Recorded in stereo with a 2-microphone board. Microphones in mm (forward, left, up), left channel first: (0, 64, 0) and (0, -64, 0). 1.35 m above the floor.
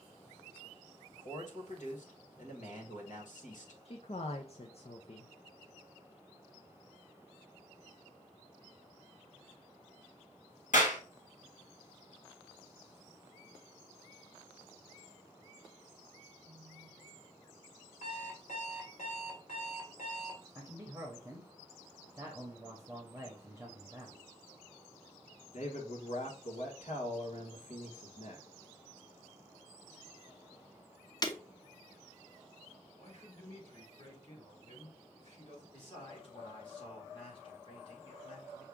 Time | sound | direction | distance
1.1 | a man speaking | 70° left (ahead or behind) | 1.5 m
3.9 | a man speaking | 50° left (ahead or behind) | 0.5 m
10.7 | a clap | 75° left (ahead or behind) | 2 m
16.4 | a phone buzzing | 50° left (ahead or behind) | 1.8 m
18.0 | an alarm clock | 60° left (ahead or behind) | 2 m
20.6 | a man speaking | 15° right (ahead or behind) | 1.0 m
25.5 | a man speaking | 65° left (ahead or behind) | 1.3 m
31.2 | breaking glass | 35° left (ahead or behind) | 0.7 m
33.0 | a man speaking | 50° left (ahead or behind) | 3.5 m
35.7 | a man speaking | 45° left (ahead or behind) | 2 m